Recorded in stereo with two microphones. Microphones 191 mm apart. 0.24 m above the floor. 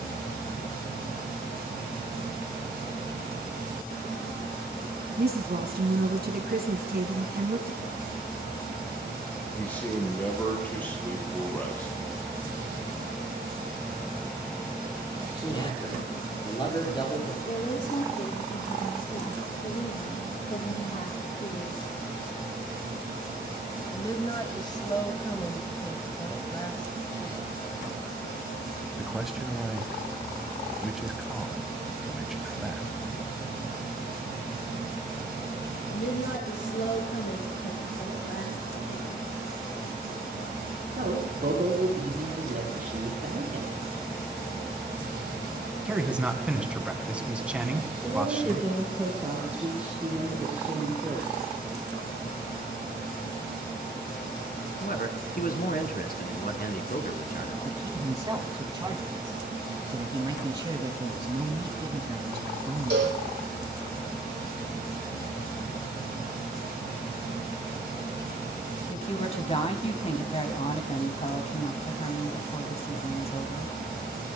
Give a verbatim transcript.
Missus Ralston went over to the Christmas table and looked at it. He seemed never to sleep or rest. She answered. The mother doubled the There is no food in heaven's life for the young that never have fears. Midnight is slow coming and it won't last long. The question arises, which is cause and which is fact? Midnight is slow coming and it won't last long. So, Bobo was eating the yellow cheese pancakes. Carrie has not finished her breakfast, Miss Channing. The woman at Dana's post office reached the end of its chain first. However, he was more interested in what Annie Bilger would turn out. He himself took charge of this, so that he might be sure that there was no meat given to him to bone with. If you were to die, do you think it very odd if any fellow came up to Herman before the season was over?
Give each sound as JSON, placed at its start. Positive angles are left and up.
{"t": 5.2, "sound": "a woman speaking", "side_deg": -55, "distance_m": 2.0}
{"t": 9.6, "sound": "a man speaking", "side_deg": 10, "distance_m": 5.5}
{"t": 15.4, "sound": "a man speaking", "side_deg": 25, "distance_m": 8.0}
{"t": 17.4, "sound": "a woman speaking", "side_deg": 40, "distance_m": 6.5}
{"t": 23.9, "sound": "a woman speaking", "side_deg": 20, "distance_m": 1.3}
{"t": 29.0, "sound": "a man speaking", "side_deg": 0, "distance_m": 1.1}
{"t": 35.9, "sound": "a woman speaking", "side_deg": 75, "distance_m": 7.0}
{"t": 41.0, "sound": "a man speaking", "side_deg": -45, "distance_m": 7.5}
{"t": 45.9, "sound": "a man speaking", "side_deg": -5, "distance_m": 2.5}
{"t": 48.0, "sound": "a woman speaking", "side_deg": -10, "distance_m": 6.0}
{"t": 54.8, "sound": "a man speaking", "side_deg": 50, "distance_m": 1.9}
{"t": 57.6, "sound": "a man speaking", "side_deg": -20, "distance_m": 2.0}
{"t": 62.9, "sound": "a cowbell", "side_deg": -60, "distance_m": 6.0}
{"t": 68.9, "sound": "a woman speaking", "side_deg": 30, "distance_m": 1.9}